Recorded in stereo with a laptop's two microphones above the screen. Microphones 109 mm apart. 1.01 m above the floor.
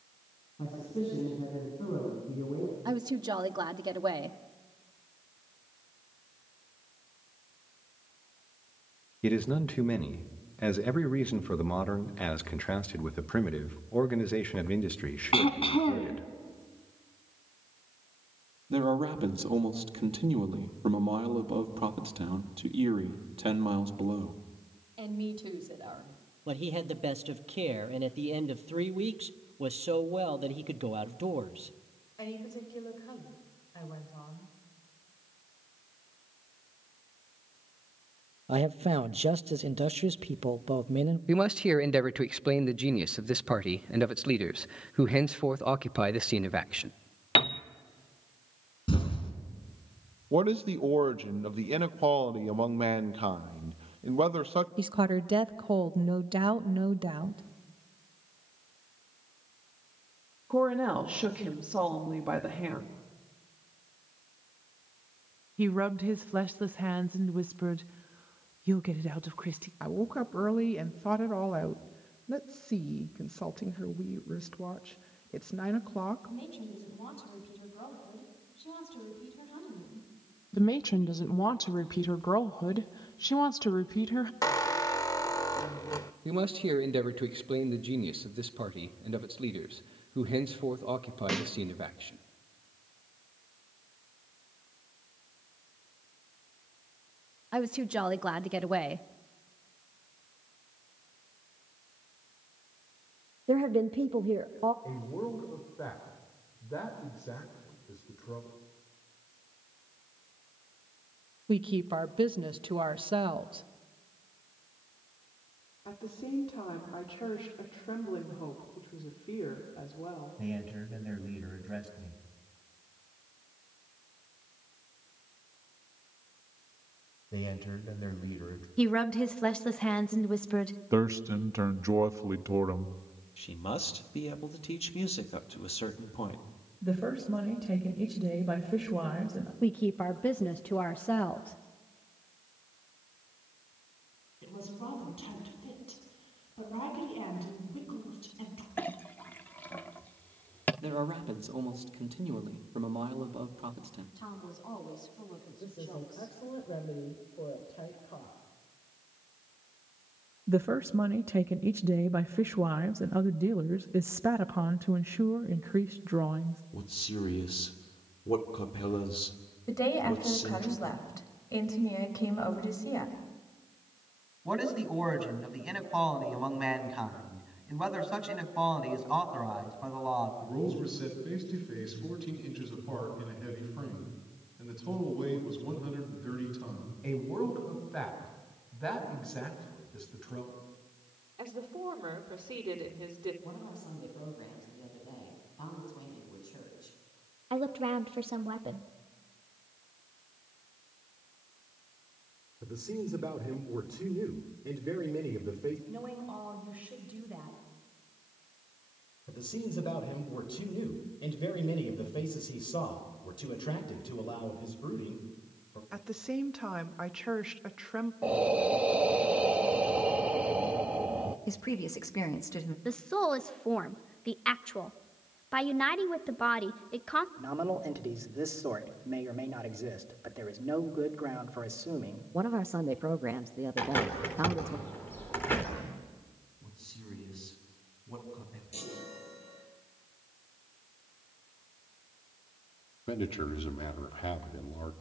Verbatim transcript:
My suspicion is that it thoroughly beat away. I was too jolly glad to get away. It is none too many, as every reason for the modern, as contrasted with the primitive, organization of industry should be included. There are rapids almost continually from a mile above Prophetstown to Erie, ten miles below. And me too, said Aaron. But he had the best of care, and at the end of three weeks was so well that he could go out of doors. Any particular color? I went on. I have found just as industrious people, both men and... We must here endeavor to explain the genius of this party and of its leaders, who henceforth occupy the scene of action. What is the origin of the inequality among mankind, and whether such... He's caught her death cold, no doubt, no doubt. Coronel shook him solemnly by the hand. He rubbed his fleshless hands and whispered, "You'll get it out of Christie." I woke up early and thought it all out. Let's see, consulting her wee wristwatch. It's nine o'clock. The matron doesn't want to repeat her girlhood. She wants to repeat her honeymoon. The matron doesn't want to repeat her girlhood. She wants to repeat her... We must here endeavor to explain the genius of this party and of its leaders, who henceforth occupy the scene of action. I was too jolly glad to get away. There have been people here all... A world of fact. That exactly is the trouble. We keep our business to ourselves. At the same time, I cherished a trembling hope, which was a fear as well. They entered, and their leader addressed me. They entered, and their leader... He rubbed his fleshless hands and whispered... Thurston turned joyfully toward him. She must be able to teach music up to a certain point. The first money taken each day by fishwives and... We keep our business to ourselves. It was rather tight fit. The raggedy end wiggled and twitched. There are rapids almost continually from a mile above Prophetstown. Tom was always full of his jokes. This is an excellent remedy for a tight cough. The first money taken each day by fishwives and other dealers is spat upon to ensure increased drawings. What Sirius? What Capellas? The day after the cutters left, Antonia came over to see us. What is the origin of the inequality among mankind, and whether such inequality is authorized by the law? The rolls were set face to face fourteen inches apart in a heavy frame, and the total weight was one hundred thirty tons. A world of fact. That exactly is the trouble. As the former proceeded in his dip... One of our Sunday programs the other day found its way into a church. I looked round for some weapon. But the scenes about him were too new, and very many of the faith... Knowing all, you should do that. But the scenes about him were too new, and very many of the faces he saw were too attractive to allow of his brooding. At the same time, I cherished a trem... His previous experience did him... The soul is form, the actual. By uniting with the body, it con... Nominal entities of this sort may or may not exist, but there is no good ground for assuming... One of our Sunday programs the other day found its... What Sirius? What... Expenditure is a matter of habit and large...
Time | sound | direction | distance
0.6 | a man speaking | 65° left (ahead or behind) | 8 m
2.9 | a woman speaking | 40° right (ahead or behind) | 1.5 m
9.2 | a man speaking | 10° left (ahead or behind) | 0.9 m
15.3 | throat clearing | 65° left (ahead or behind) | 1.8 m
18.7 | a man speaking | 65° right (ahead or behind) | 1.8 m
25.0 | a woman speaking | 55° right (ahead or behind) | 2.5 m
26.5 | a man speaking | 80° right | 1.1 m
32.2 | a woman speaking | 40° left (ahead or behind) | 4 m
38.5 | a man speaking | 75° right (ahead or behind) | 0.6 m
41.3 | a man speaking | 10° right (ahead or behind) | 0.5 m
47.4 | a piano | 60° left (ahead or behind) | 0.6 m
48.9 | an explosion | 55° left (ahead or behind) | 2.5 m
50.3 | a man speaking | 70° right (ahead or behind) | 0.8 m
54.8 | a woman speaking | 55° right (ahead or behind) | 0.9 m
60.5 | a woman speaking | 10° right (ahead or behind) | 2.0 m
65.6 | a woman speaking | 15° right (ahead or behind) | 0.5 m
69.8 | a woman speaking | 5° left (ahead or behind) | 0.7 m
76.2 | a woman speaking | 70° left (ahead or behind) | 8 m
80.5 | a woman speaking | 40° left (ahead or behind) | 0.7 m
84.4 | a squeak | 35° left (ahead or behind) | 0.8 m
86.2 | a man speaking | 55° right (ahead or behind) | 1.2 m
91.3 | a snare drum | centre (ahead or behind) | 1.5 m
97.5 | a woman speaking | 10° right (ahead or behind) | 0.6 m
103.5 | a woman speaking | 65° right (ahead or behind) | 0.7 m
104.8 | a man speaking | 30° left (ahead or behind) | 5 m
111.5 | a woman speaking | 55° right (ahead or behind) | 1.0 m
115.8 | a woman speaking | 60° left (ahead or behind) | 3 m
120.4 | a man speaking | 5° right (ahead or behind) | 6 m
127.3 | a man speaking | 45° left (ahead or behind) | 4 m
128.8 | a woman speaking | 10° left (ahead or behind) | 1.1 m
130.9 | a man speaking | 30° right (ahead or behind) | 1.4 m
133.4 | a man speaking | 70° left (ahead or behind) | 1.7 m
136.8 | a woman speaking | centre (ahead or behind) | 4 m
139.6 | a woman speaking | 15° left (ahead or behind) | 0.8 m
144.4 | a woman speaking | 65° left (ahead or behind) | 9.5 m
148.8 | a clink | 15° left (ahead or behind) | 1.1 m
150.8 | a man speaking | 70° right (ahead or behind) | 1.8 m
154.2 | a woman speaking | 45° left (ahead or behind) | 8.5 m
155.6 | a woman speaking | 60° left (ahead or behind) | 3.5 m
160.5 | a woman speaking | 25° right (ahead or behind) | 0.8 m
166.7 | a man speaking | 60° left (ahead or behind) | 2.5 m
169.7 | a woman speaking | 30° left (ahead or behind) | 5 m
174.4 | a man speaking | 5° right (ahead or behind) | 7.5 m
180.4 | a man speaking | centre (ahead or behind) | 8.5 m
187.0 | a man speaking | 5° left (ahead or behind) | 6.5 m
191.4 | a woman speaking | 45° right (ahead or behind) | 3 m
193.4 | a woman speaking | 45° left (ahead or behind) | 8 m
197.5 | a woman speaking | 60° right (ahead or behind) | 1.4 m
202.6 | a man speaking | 25° right (ahead or behind) | 3 m
205.9 | a woman speaking | 15° right (ahead or behind) | 4 m
209.3 | a man speaking | 50° left (ahead or behind) | 4 m
215.9 | a woman speaking | 5° right (ahead or behind) | 1.1 m
218.2 | breathing | 15° right (ahead or behind) | 1.4 m
221.5 | a woman speaking | 30° left (ahead or behind) | 1.2 m
222.8 | a woman speaking | 5° left (ahead or behind) | 1.1 m
227.4 | a man speaking | 25° right (ahead or behind) | 3 m
232.3 | a woman speaking | 25° right (ahead or behind) | 0.8 m
233.8 | a bird | 20° left (ahead or behind) | 4 m
236.6 | a man speaking | 5° left (ahead or behind) | 7 m
238.7 | a chime | 85° left | 7.5 m
243.1 | a man speaking | 65° left (ahead or behind) | 2 m